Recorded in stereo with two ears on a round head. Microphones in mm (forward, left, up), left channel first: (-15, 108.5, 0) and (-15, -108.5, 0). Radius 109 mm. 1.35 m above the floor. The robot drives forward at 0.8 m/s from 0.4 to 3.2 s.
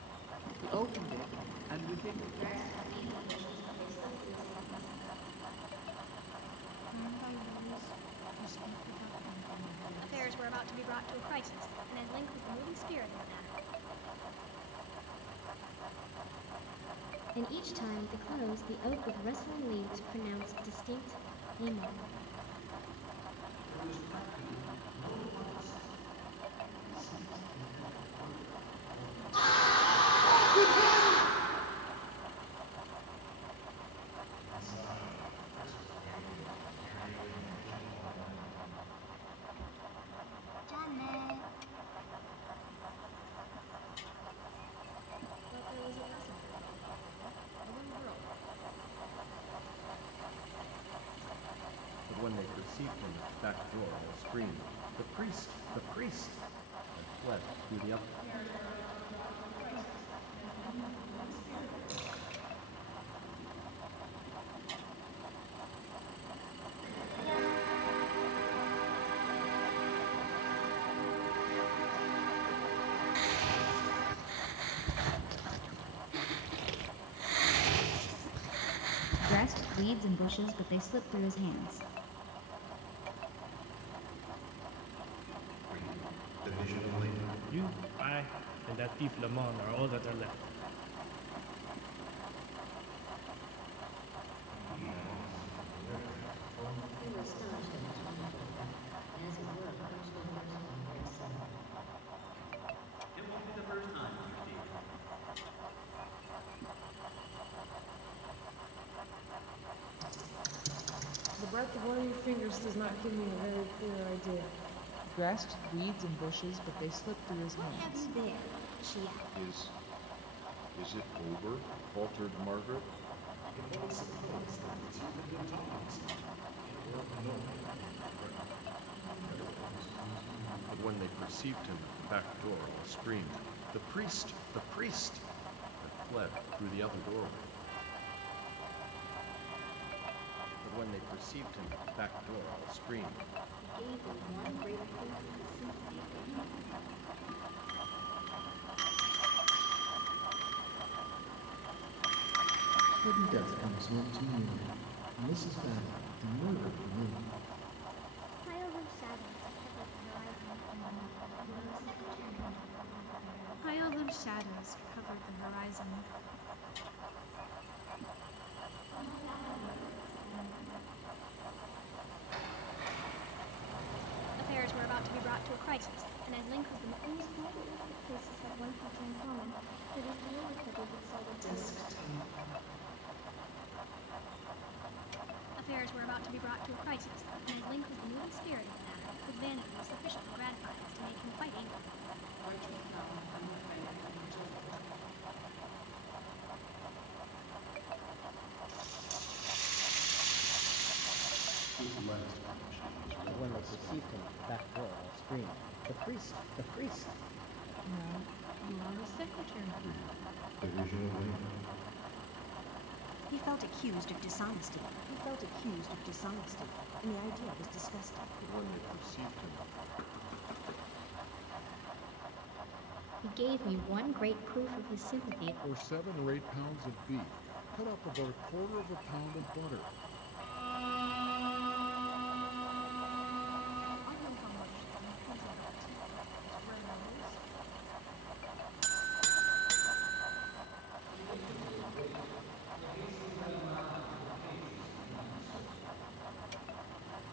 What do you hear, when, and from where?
0.6 s a woman speaking: 20° right (ahead or behind), 0.9 m; by 2.2 s 10° right (ahead or behind), 2 m
2.3 s a woman speaking: 65° right (ahead or behind), 5.5 m; by 4.9 s 70° right (ahead or behind), 5.5 m
6.9 s a woman speaking: 70° left (ahead or behind), 1.0 m
10.0 s a woman speaking: 75° right (ahead or behind), 0.9 m
17.4 s a woman speaking: 45° left (ahead or behind), 1.5 m
23.7 s a man speaking: 65° left (ahead or behind), 6 m
29.3 s a scream: 25° left (ahead or behind), 3.5 m
34.5 s a man speaking: 40° left (ahead or behind), 9 m
40.7 s a woman speaking: 75° left (ahead or behind), 1.0 m
45.5 s a woman speaking: 40° right (ahead or behind), 2.5 m
52.1 s a man speaking: 80° right, 1.0 m
58.1 s a woman speaking: 40° left (ahead or behind), 8.5 m
61.9 s a splash: 5° right (ahead or behind), 3 m
66.8 s a bell: 45° right (ahead or behind), 0.8 m
73.2 s whispering: 65° right (ahead or behind), 0.9 m
79.2 s a woman speaking: 60° left (ahead or behind), 0.6 m
85.7 s a man speaking: 55° right (ahead or behind), 5.5 m
87.5 s a man speaking: 35° right (ahead or behind), 0.9 m
94.5 s a man speaking: 5° left (ahead or behind), 5.5 m
96.9 s a woman speaking: 30° left (ahead or behind), 5.5 m
103.2 s a man speaking: 60° left (ahead or behind), 4.5 m
110.0 s typing on a keyboard: 20° right (ahead or behind), 2 m
111.4 s a woman speaking: 30° right (ahead or behind), 1.3 m
115.1 s a woman speaking: 15° left (ahead or behind), 0.9 m
117.5 s a woman speaking: 80° right, 2.0 m
119.3 s a man speaking: 20° right (ahead or behind), 1.2 m
123.5 s a man speaking: 35° right (ahead or behind), 4.5 m
128.9 s a man speaking: 55° right (ahead or behind), 7.5 m
130.7 s a man speaking: 70° right (ahead or behind), 1.1 m
137.6 s a trumpet: 30° right (ahead or behind), 1.6 m
140.6 s a man speaking: 45° right (ahead or behind), 1.0 m
143.6 s a woman speaking: 5° right (ahead or behind), 3 m
147.3 s a doorbell: 80° right, 3.5 m
153.0 s a man speaking: 75° right (ahead or behind), 1.6 m
158.4 s a woman speaking: 5° left (ahead or behind), 0.8 m
160.7 s a woman speaking: 50° right (ahead or behind), 8 m
163.6 s a woman speaking: 70° left (ahead or behind), 0.6 m
168.9 s a woman speaking: 75° left (ahead or behind), 9.5 m
172.3 s a sliding door: 45° right (ahead or behind), 7 m
174.4 s a woman speaking: 75° right (ahead or behind), 0.7 m
177.1 s a woman speaking: 25° right (ahead or behind), 2.5 m
181.4 s a woman speaking: 45° left (ahead or behind), 4.5 m
185.6 s a woman speaking: 60° left (ahead or behind), 0.5 m
192.4 s a woman speaking: 55° left (ahead or behind), 3.5 m
198.7 s a running tap: 60° right (ahead or behind), 6 m
201.8 s a man speaking: 65° left (ahead or behind), 2.5 m
203.3 s a man speaking: 20° left (ahead or behind), 0.7 m
207.8 s a woman speaking: centre (ahead or behind), 1.2 m
209.8 s a man speaking: 45° left (ahead or behind), 1.9 m
213.3 s a woman speaking: 80° left, 0.7 m
215.1 s a woman speaking: 15° left (ahead or behind), 1.1 m
218.4 s a man speaking: 75° left (ahead or behind), 1.6 m
220.0 s knocking: 45° left (ahead or behind), 1.1 m
223.2 s a woman speaking: 50° right (ahead or behind), 0.9 m
225.6 s a man speaking: 45° left (ahead or behind), 0.5 m
230.4 s a violin: 5° left (ahead or behind), 4 m
234.1 s a woman speaking: 75° left (ahead or behind), 1.8 m
238.8 s a buzzer: 55° right (ahead or behind), 1.4 m
241.1 s a man speaking: 45° right (ahead or behind), 6.5 m